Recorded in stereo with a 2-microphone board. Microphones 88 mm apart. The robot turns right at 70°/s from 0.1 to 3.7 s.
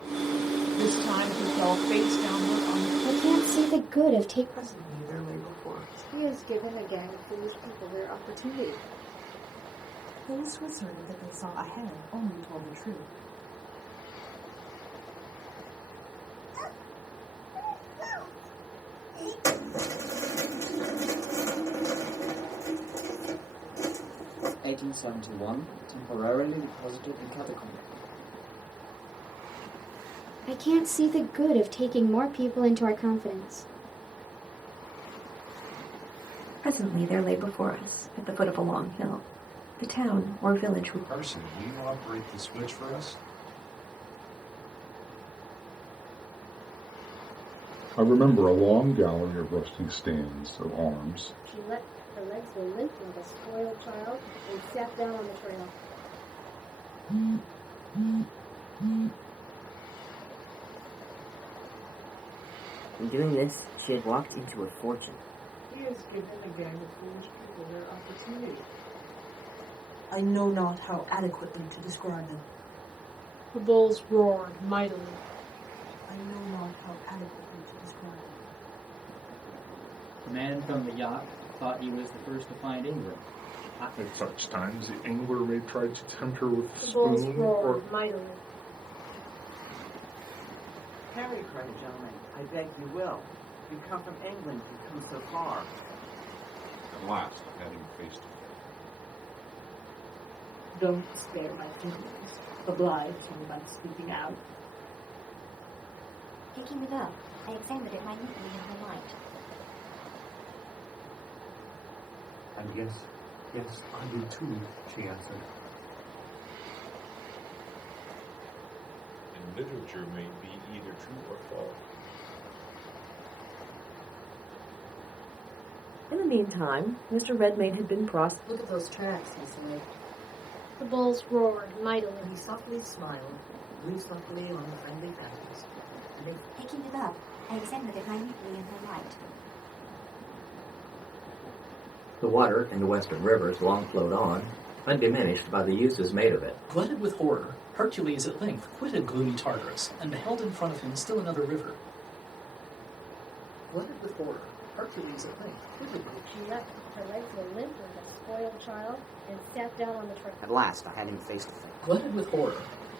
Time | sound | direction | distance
0.8 | a woman speaking | 95° right | 0.7 m
3.0 | a woman speaking | 135° left | 1.6 m
4.5 | a woman speaking | 15° left (ahead or behind) | 1.9 m
6.1 | a woman speaking | 45° left (ahead or behind) | 1.4 m
10.3 | a woman speaking | 30° right (ahead or behind) | 0.9 m
16.5 | a child speaking | 35° left (ahead or behind) | 2 m
19.4 | keys jangling | 35° left (ahead or behind) | 0.9 m
24.6 | a man speaking | 55° left (ahead or behind) | 1.1 m
30.5 | a woman speaking | 5° right (ahead or behind) | 0.5 m
36.6 | a woman speaking | 20° left (ahead or behind) | 1.4 m
41.1 | a man speaking | centre (ahead or behind) | 1.7 m
48.0 | a man speaking | 20° left (ahead or behind) | 0.6 m
51.5 | a woman speaking | 30° left (ahead or behind) | 1.7 m
57.1 | a phone buzzing | 70° left (ahead or behind) | 0.6 m
63.0 | a man speaking | 25° left (ahead or behind) | 0.5 m
65.7 | a woman speaking | 40° left (ahead or behind) | 1.7 m
70.1 | a woman speaking | 40° left (ahead or behind) | 2 m
73.5 | a woman speaking | 5° right (ahead or behind) | 1.6 m
76.1 | a woman speaking | 35° left (ahead or behind) | 2.5 m
80.3 | a man speaking | 10° right (ahead or behind) | 2 m
84.0 | a man speaking | 15° right (ahead or behind) | 0.8 m
86.8 | a woman speaking | 35° left (ahead or behind) | 2 m
91.1 | a woman speaking | 25° left (ahead or behind) | 1.9 m
96.9 | a man speaking | 15° right (ahead or behind) | 1.5 m
100.7 | a woman speaking | 25° left (ahead or behind) | 2.5 m
106.5 | a woman speaking | 15° left (ahead or behind) | 1.5 m
112.6 | a man speaking | 50° left (ahead or behind) | 1.7 m
119.3 | a man speaking | 5° left (ahead or behind) | 1.8 m
126.1 | a woman speaking | 20° right (ahead or behind) | 0.6 m
128.5 | a woman speaking | 50° left (ahead or behind) | 1.6 m
130.8 | a woman speaking | 10° right (ahead or behind) | 1.0 m
132.2 | a man speaking | 40° left (ahead or behind) | 2 m
136.6 | a woman speaking | 10° left (ahead or behind) | 2 m
142.2 | a man speaking | 30° left (ahead or behind) | 0.8 m
146.7 | a man speaking | centre (ahead or behind) | 1.6 m
153.7 | a man speaking | 45° left (ahead or behind) | 1.6 m
156.3 | a woman speaking | 15° right (ahead or behind) | 1.0 m
160.4 | a man speaking | 35° right (ahead or behind) | 0.5 m
161.8 | a man speaking | 55° left (ahead or behind) | 1.5 m